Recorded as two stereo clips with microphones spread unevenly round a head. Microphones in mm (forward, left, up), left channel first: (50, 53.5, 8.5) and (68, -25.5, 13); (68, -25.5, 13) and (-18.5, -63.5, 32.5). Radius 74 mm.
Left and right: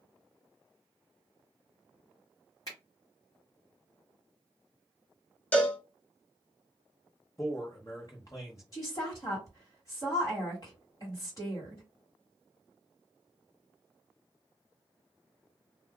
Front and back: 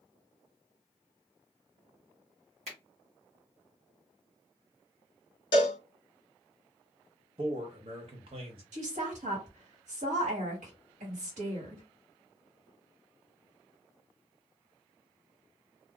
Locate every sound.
2.7 s a finger snap: 170° left, 1.4 m
5.5 s a cowbell: 50° left, 1.0 m
7.4 s a man speaking: 170° left, 0.8 m
8.7 s a woman speaking: 175° left, 1.5 m